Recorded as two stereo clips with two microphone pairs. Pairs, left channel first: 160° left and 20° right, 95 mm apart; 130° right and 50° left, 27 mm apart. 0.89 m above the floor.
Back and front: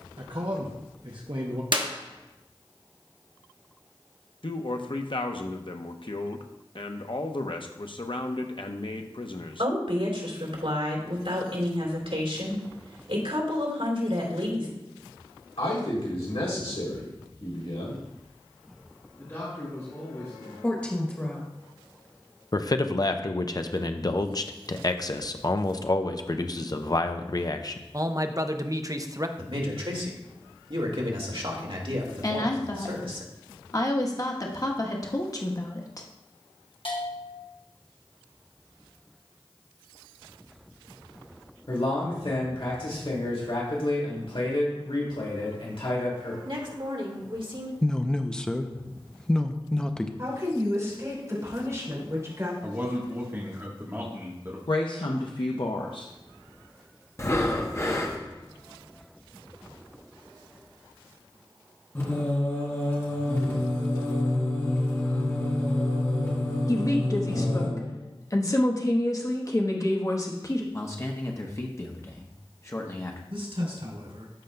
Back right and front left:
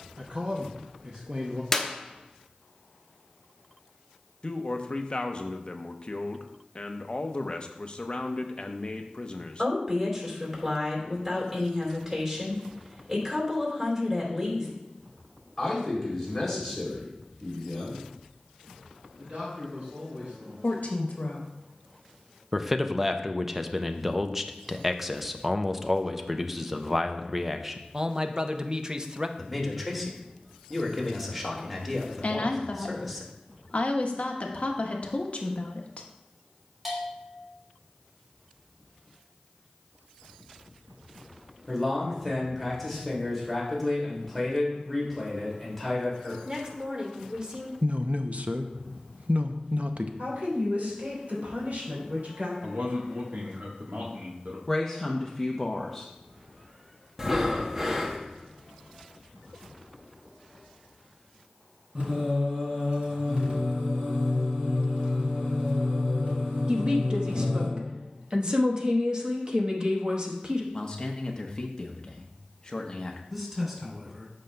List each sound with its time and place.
0.2 s a man speaking: 5° left, 0.8 m
1.7 s a clap: 55° right, 1.0 m
4.4 s a man speaking: straight behind, 0.8 m
9.6 s a woman speaking: 15° right, 3 m
15.6 s a man speaking: 145° left, 3 m
19.2 s a man speaking: 105° left, 3.5 m
20.6 s a woman speaking: 135° right, 1.1 m
22.5 s a man speaking: 130° left, 0.5 m
27.9 s a man speaking: 5° left, 0.6 m
29.4 s a man speaking: 30° right, 1.7 m
32.2 s a woman speaking: 155° right, 1.0 m
36.9 s a bell: 135° left, 1.9 m
41.7 s a man speaking: 145° left, 2 m
46.5 s a woman speaking: 5° right, 1.6 m
47.8 s a man speaking: 75° left, 0.6 m
50.2 s a woman speaking: 35° left, 3 m
52.6 s a man speaking: 45° left, 1.4 m
54.7 s a woman speaking: 155° left, 0.7 m
57.2 s breathing: 120° left, 0.9 m
62.0 s singing: 95° left, 3.5 m
66.7 s a woman speaking: 105° left, 1.1 m
70.7 s a man speaking: 165° right, 0.9 m
73.3 s a man speaking: 30° right, 3.5 m